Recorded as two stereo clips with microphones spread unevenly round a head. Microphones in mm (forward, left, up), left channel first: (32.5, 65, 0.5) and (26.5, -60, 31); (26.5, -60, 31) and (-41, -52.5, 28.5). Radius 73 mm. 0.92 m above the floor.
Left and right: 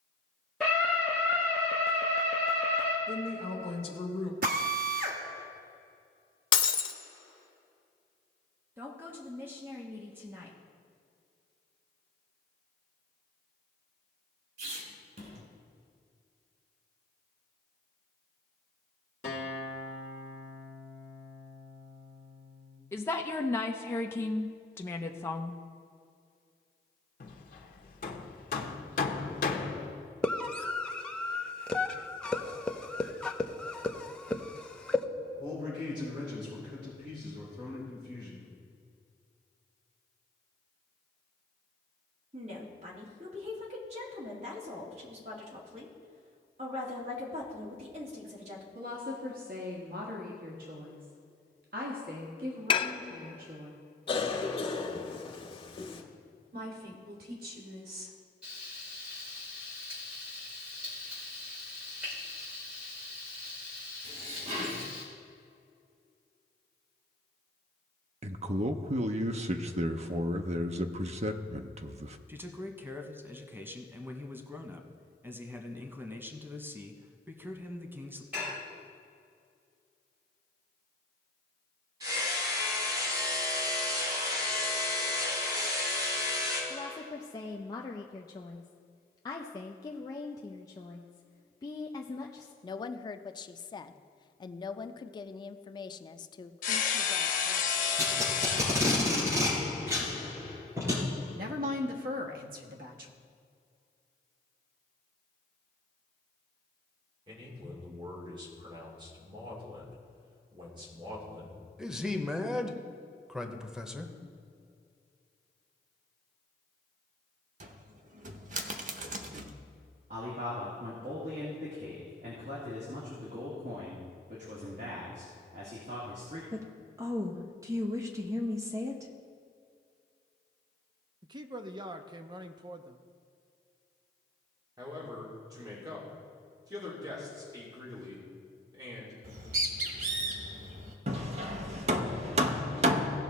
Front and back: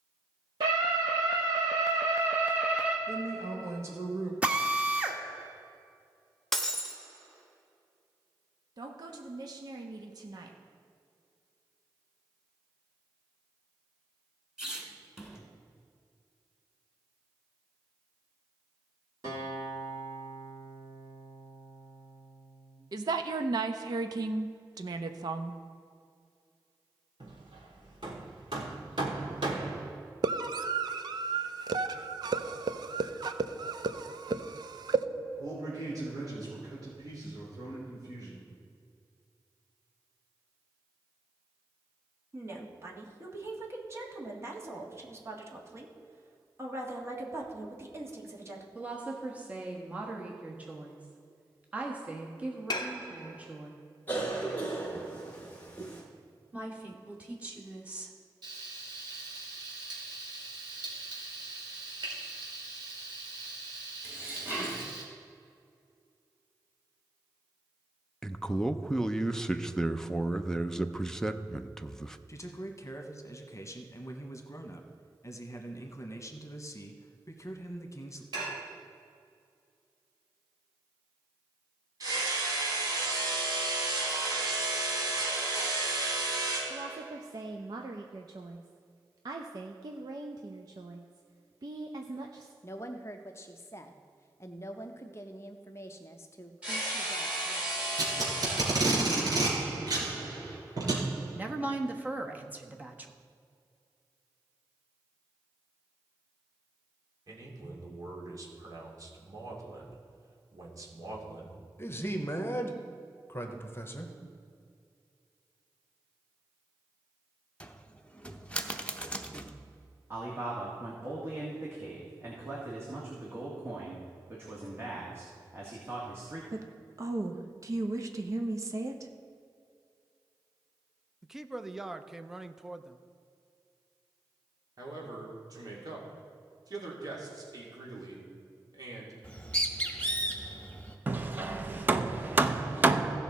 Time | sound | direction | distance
0.6 | a scream | 170° left | 1.4 m
3.1 | a woman speaking | 125° left | 1.3 m
4.4 | a drill | 115° right | 1.0 m
6.5 | breaking glass | 65° left | 0.6 m
8.8 | a woman speaking | 175° right | 1.0 m
14.6 | a squeak | 105° right | 2.5 m
19.2 | a guitar | 125° left | 1.9 m
22.9 | a woman speaking | 155° left | 0.6 m
27.2 | hammering | 125° left | 1.0 m
30.2 | a scream | 165° left | 0.6 m
35.4 | a man speaking | 155° right | 3.5 m
42.3 | a woman speaking | 140° right | 2 m
48.8 | a woman speaking | 120° right | 1.5 m
52.7 | dishes clattering | 35° left | 0.6 m
54.1 | a cough | 60° left | 1.7 m
56.5 | a woman speaking | 115° right | 2.5 m
58.4 | frying | 175° right | 3 m
64.0 | dishes clattering | 130° right | 3.5 m
68.2 | a man speaking | 90° right | 0.5 m
72.3 | a man speaking | 10° right | 1.1 m
78.3 | dishes clattering | 175° right | 3 m
82.0 | hammering | 160° right | 3 m
86.7 | a woman speaking | 145° left | 0.5 m
92.6 | a woman speaking | 45° left | 0.6 m
96.6 | hammering | 95° left | 1.6 m
98.0 | tape being pulled | 165° right | 3.5 m
101.3 | a woman speaking | 120° right | 1.3 m
107.3 | a man speaking | 155° right | 2.5 m
111.8 | a man speaking | 10° left | 1.0 m
117.6 | a cupboard door | 75° right | 0.9 m
120.1 | a man speaking | 135° right | 2 m
126.5 | a woman speaking | 165° right | 1.1 m
131.2 | a man speaking | 120° right | 0.5 m
134.8 | a man speaking | 160° right | 2 m
139.2 | a bird | 80° right | 1.3 m
141.1 | hammering | 135° right | 0.8 m